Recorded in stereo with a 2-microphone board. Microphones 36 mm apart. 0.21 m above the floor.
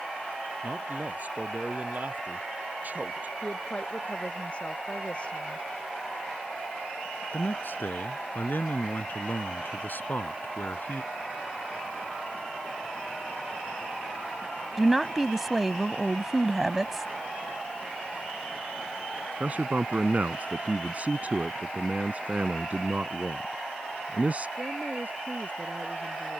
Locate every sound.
0.6 s a man speaking: 50° right (ahead or behind)
3.4 s a woman speaking: 30° left (ahead or behind)
7.3 s a man speaking: 60° left (ahead or behind)
14.8 s a woman speaking: 5° right (ahead or behind)
19.4 s a man speaking: 40° right (ahead or behind)
24.6 s a woman speaking: 50° right (ahead or behind)